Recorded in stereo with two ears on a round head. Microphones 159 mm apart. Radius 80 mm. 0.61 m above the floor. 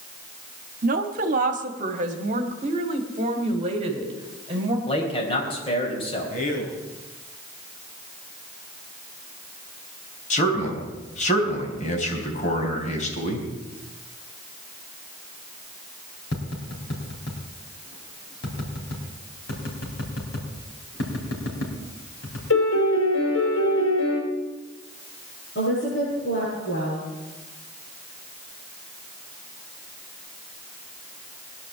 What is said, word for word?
No philosopher has more clearly formulated it, and more... Blake had not spared himself. Certainly, certainly, answered the coroner hastily. Elizabeth Blackwell.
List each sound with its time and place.
0.8 s a woman speaking: 45° right (ahead or behind), 1.5 m; by 4.8 s 30° right (ahead or behind), 3 m
4.9 s a man speaking: 30° left (ahead or behind), 4 m
6.3 s a man speaking: 45° left (ahead or behind), 4.5 m
10.3 s a man speaking: 40° left (ahead or behind), 4 m
16.3 s tapping: 70° left (ahead or behind), 3.5 m
22.5 s a piano: 90° left, 5.5 m
25.6 s a woman speaking: 60° left (ahead or behind), 8 m